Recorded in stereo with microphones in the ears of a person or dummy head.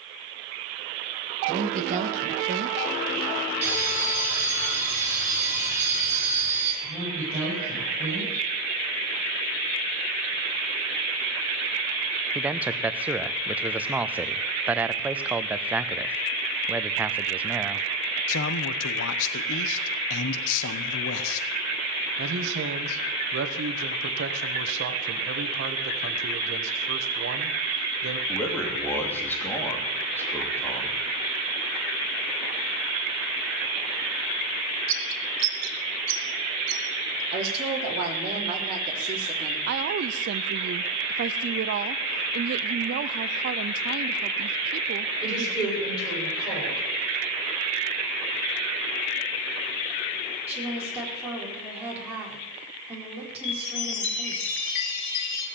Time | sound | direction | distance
1.5 | a woman speaking | 45° right (ahead or behind) | 1.4 m
3.6 | a bell | 10° right (ahead or behind) | 4.5 m
6.8 | a woman speaking | 5° right (ahead or behind) | 9 m
12.3 | a man speaking | 10° right (ahead or behind) | 0.6 m
18.3 | a man speaking | 70° left (ahead or behind) | 1.1 m
22.2 | a man speaking | 65° right (ahead or behind) | 1.5 m
28.3 | a man speaking | 15° left (ahead or behind) | 3 m
34.9 | a bird | 75° right (ahead or behind) | 2 m
37.3 | a woman speaking | 35° right (ahead or behind) | 3.5 m
39.7 | a woman speaking | 50° right (ahead or behind) | 0.5 m
45.2 | a woman speaking | 5° right (ahead or behind) | 8 m
50.5 | a woman speaking | 10° right (ahead or behind) | 4.5 m
53.4 | a chime | 55° left (ahead or behind) | 2.5 m